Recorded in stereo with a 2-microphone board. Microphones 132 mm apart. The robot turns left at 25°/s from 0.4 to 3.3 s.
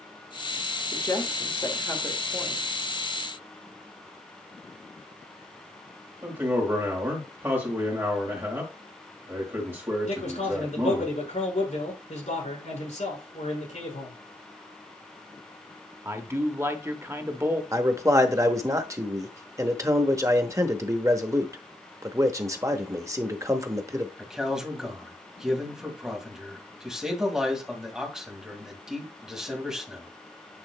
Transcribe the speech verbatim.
suggestions that have their point. Something over an hour, possibly an hour and a half. I couldn't swear Dick to was confident that moment. Nobody but Colonel Woodville, his daughter, and himself were in the cave home. I do like your kind of bold. I replied that I was not too weak, in a tone which I intended to be resolute, but which, in spite of me, seemed to come from the pit of... The cows were gone, given for provender, to save the lives of the oxen during the deep December snow.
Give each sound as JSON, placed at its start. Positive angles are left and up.
{"t": 0.9, "sound": "a woman speaking", "side_deg": 25, "distance_m": 1.4}
{"t": 6.2, "sound": "a man speaking", "side_deg": -20, "distance_m": 2.0}
{"t": 10.1, "sound": "a man speaking", "side_deg": 65, "distance_m": 5.0}
{"t": 16.1, "sound": "a man speaking", "side_deg": -20, "distance_m": 0.8}
{"t": 17.7, "sound": "a man speaking", "side_deg": -25, "distance_m": 0.9}
{"t": 24.2, "sound": "a man speaking", "side_deg": -5, "distance_m": 1.8}